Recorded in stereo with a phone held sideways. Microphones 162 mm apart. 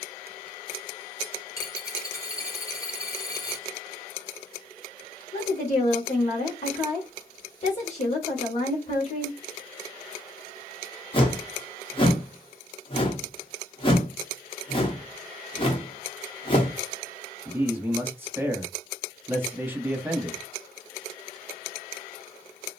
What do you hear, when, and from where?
1.6 s a dropped coin: 20° left (ahead or behind), 1.5 m
5.3 s a woman speaking: 45° left (ahead or behind), 2 m
11.1 s a whoosh: 30° left (ahead or behind), 1.3 m
17.4 s a man speaking: 15° right (ahead or behind), 1.2 m